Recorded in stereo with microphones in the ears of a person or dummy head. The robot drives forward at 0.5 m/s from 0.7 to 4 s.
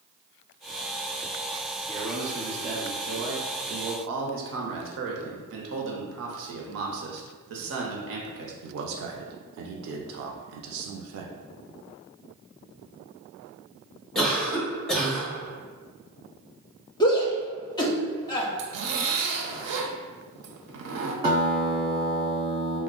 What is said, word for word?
The arose from his bed with joy, and woke all his comrades hurriedly, and told them the prophecy of Mopsus, the son of Amphicus. He was guided, and he did talk, and to some effect.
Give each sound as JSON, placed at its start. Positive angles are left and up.
{"t": 1.9, "sound": "a man speaking", "side_deg": -35, "distance_m": 1.2}
{"t": 8.6, "sound": "a man speaking", "side_deg": -75, "distance_m": 0.5}
{"t": 14.2, "sound": "a cough", "side_deg": 0, "distance_m": 1.1}
{"t": 17.0, "sound": "a shout", "side_deg": 20, "distance_m": 0.7}
{"t": 18.6, "sound": "a zipper", "side_deg": -70, "distance_m": 0.6}
{"t": 21.2, "sound": "a guitar", "side_deg": -45, "distance_m": 1.7}